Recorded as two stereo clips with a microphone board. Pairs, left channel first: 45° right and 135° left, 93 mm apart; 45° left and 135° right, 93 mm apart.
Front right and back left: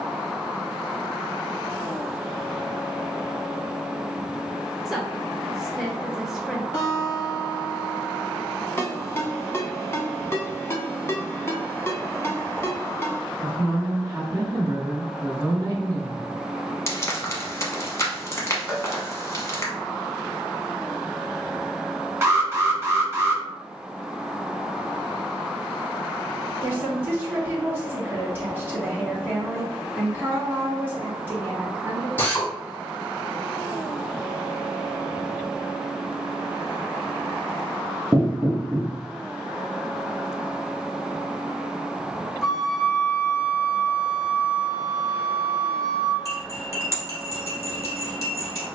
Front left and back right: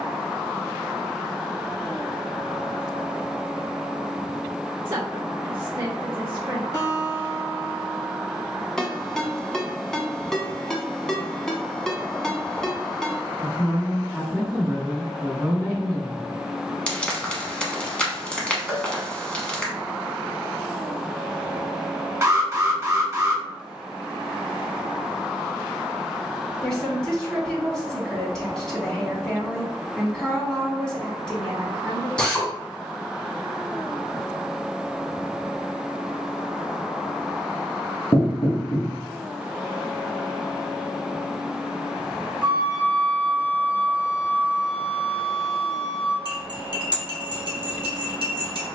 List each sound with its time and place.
4.8 s a woman speaking: 155° right, 1.3 m
6.7 s a guitar: 5° left, 1.9 m
8.8 s a ringtone: 30° right, 0.7 m
13.4 s a woman speaking: 170° left, 1.5 m
16.9 s frying: 25° right, 0.9 m
18.7 s a cowbell: 170° right, 0.8 m
22.2 s an alarm: straight behind, 0.9 m
26.6 s a woman speaking: 115° left, 1.3 m
32.2 s a drill: 25° right, 1.2 m
38.1 s knocking: 35° left, 0.9 m
42.4 s a flute: 40° left, 1.4 m
46.2 s cutlery clinking: 5° left, 1.9 m